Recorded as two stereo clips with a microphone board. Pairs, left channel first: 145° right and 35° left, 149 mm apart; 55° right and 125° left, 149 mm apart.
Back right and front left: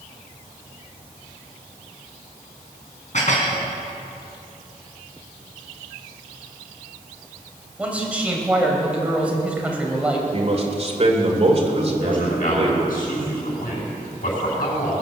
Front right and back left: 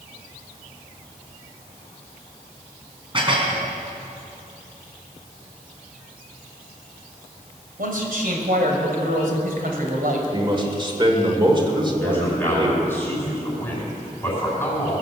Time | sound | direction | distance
3.1 | dishes clattering | straight behind | 3 m
7.8 | a man speaking | 115° left | 3 m
10.3 | a man speaking | 75° left | 2.5 m
12.0 | a man speaking | 130° right | 5 m